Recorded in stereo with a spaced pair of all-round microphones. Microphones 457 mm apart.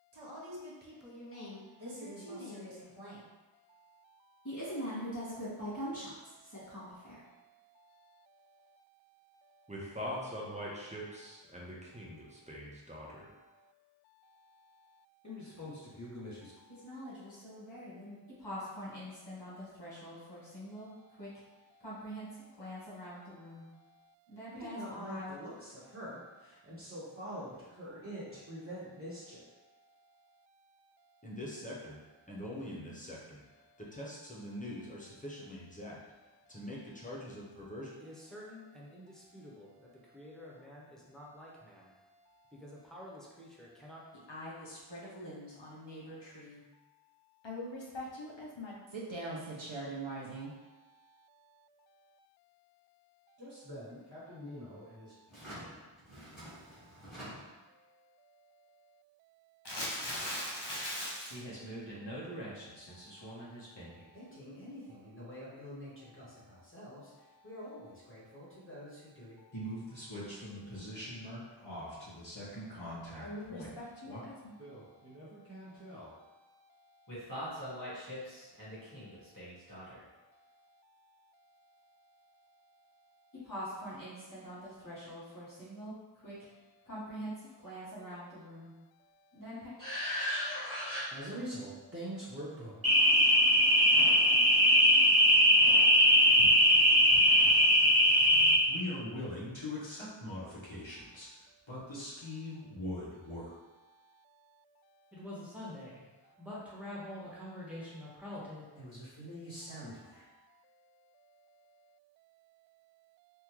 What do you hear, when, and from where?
0.1 s a woman speaking: 65° right (ahead or behind), 0.9 m; by 2.8 s 70° left (ahead or behind), 1.7 m
1.8 s a woman speaking: 55° right (ahead or behind), 1.1 m
4.5 s a woman speaking: 40° left (ahead or behind), 1.8 m
9.7 s a man speaking: 15° right (ahead or behind), 0.6 m
15.2 s a man speaking: 35° left (ahead or behind), 0.9 m
16.7 s a woman speaking: 80° left, 1.3 m
18.3 s a woman speaking: 65° left (ahead or behind), 1.3 m
24.5 s a woman speaking: 30° right (ahead or behind), 0.8 m
31.2 s a man speaking: 15° left (ahead or behind), 0.6 m
38.0 s a man speaking: centre (ahead or behind), 0.5 m
44.1 s a woman speaking: 65° left (ahead or behind), 0.9 m
47.4 s a woman speaking: 70° left (ahead or behind), 0.7 m
48.9 s a woman speaking: 80° right, 0.6 m
53.4 s a man speaking: 65° right (ahead or behind), 1.1 m
55.3 s a drawer: centre (ahead or behind), 1.2 m
59.6 s crumpling: 60° left (ahead or behind), 0.7 m
61.3 s a man speaking: 65° left (ahead or behind), 1.0 m
64.1 s a man speaking: 25° left (ahead or behind), 1.1 m
69.5 s a man speaking: 75° left (ahead or behind), 1.4 m
73.2 s a woman speaking: 60° left (ahead or behind), 0.6 m
74.6 s a man speaking: 30° right (ahead or behind), 0.6 m
77.1 s a man speaking: 45° left (ahead or behind), 1.5 m
83.3 s a woman speaking: 45° left (ahead or behind), 1.1 m
89.8 s a shout: 30° left (ahead or behind), 1.1 m
91.1 s a man speaking: 25° right (ahead or behind), 0.6 m
92.8 s an alarm: 50° right (ahead or behind), 0.8 m
98.7 s a man speaking: 75° left (ahead or behind), 1.0 m
105.1 s a man speaking: 5° right (ahead or behind), 0.9 m
108.8 s a man speaking: 70° left (ahead or behind), 1.9 m